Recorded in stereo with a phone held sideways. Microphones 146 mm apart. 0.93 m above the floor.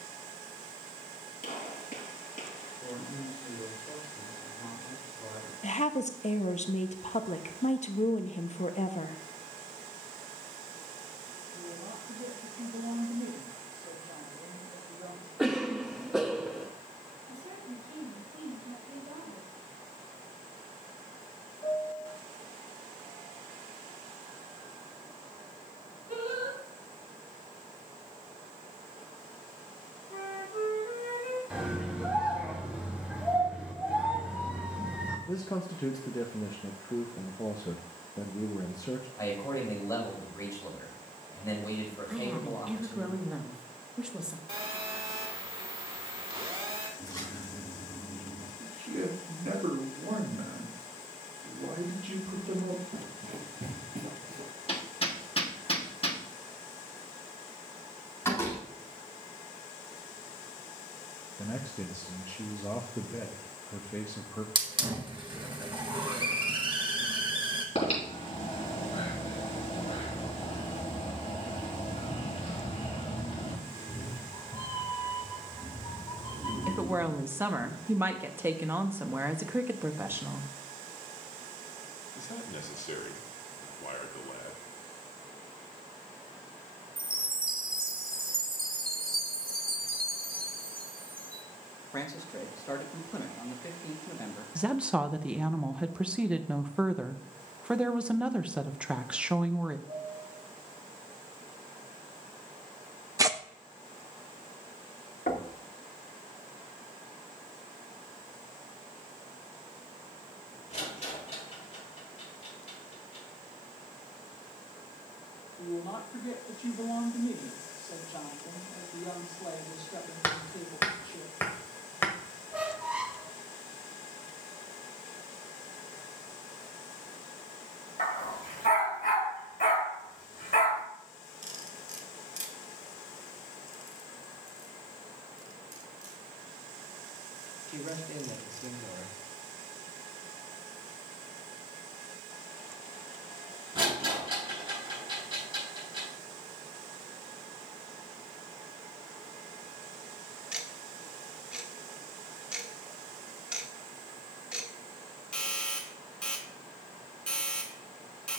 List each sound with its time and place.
1.4 s a gunshot: 80° left, 3 m
2.8 s a man speaking: 5° left (ahead or behind), 3.5 m
5.6 s a woman speaking: 55° left (ahead or behind), 0.8 m
11.5 s a woman speaking: 85° right, 6 m
15.4 s a cough: 5° right (ahead or behind), 0.7 m
17.3 s a woman speaking: 65° right (ahead or behind), 5 m
21.6 s a piano: 40° left (ahead or behind), 4.5 m
26.1 s singing: 80° right, 5.5 m
30.1 s a flute: 80° right, 3 m
31.5 s a scream: 10° right (ahead or behind), 3.5 m
35.3 s a man speaking: 25° left (ahead or behind), 0.7 m
39.2 s a man speaking: 25° left (ahead or behind), 3.5 m
42.1 s a woman speaking: 5° right (ahead or behind), 1.3 m
44.5 s a phone buzzing: 40° right (ahead or behind), 2.5 m
47.0 s a splash: 25° left (ahead or behind), 4 m
48.6 s a man speaking: 60° right (ahead or behind), 2 m
52.9 s running footsteps: 55° right (ahead or behind), 4 m; by 54.5 s 75° right (ahead or behind), 5 m
54.7 s hammering: 40° left (ahead or behind), 1.2 m
58.2 s a door slam: 20° left (ahead or behind), 5.5 m
61.4 s a man speaking: 20° left (ahead or behind), 0.7 m
64.5 s a hiss: 35° right (ahead or behind), 1.4 m
67.8 s breathing: 50° left (ahead or behind), 4.5 m
73.7 s a cat meowing: 35° left (ahead or behind), 3 m
76.7 s a woman speaking: 15° right (ahead or behind), 0.9 m
82.2 s a man speaking: 55° left (ahead or behind), 1.3 m
87.0 s a chime: 85° right, 1.2 m
91.9 s a man speaking: 20° left (ahead or behind), 1.3 m
94.5 s a woman speaking: 10° right (ahead or behind), 0.6 m
99.9 s a piano: 50° right (ahead or behind), 4 m
103.2 s tearing paper: 25° right (ahead or behind), 0.5 m
105.3 s knocking: 80° left, 1.3 m
110.7 s a rattle: 50° left (ahead or behind), 2.5 m
115.6 s a woman speaking: 35° left (ahead or behind), 2.5 m
120.2 s hammering: 15° left (ahead or behind), 1.8 m
122.5 s a squeak: 10° right (ahead or behind), 0.8 m
128.0 s a dog barking: 80° left, 1.9 m
131.4 s cutlery clinking: 55° right (ahead or behind), 1.4 m
137.7 s a man speaking: 60° right (ahead or behind), 1.2 m
143.8 s a rattle: 35° right (ahead or behind), 5.5 m
150.5 s ticking: 5° right (ahead or behind), 1.6 m
155.3 s a doorbell: 5° left (ahead or behind), 1.6 m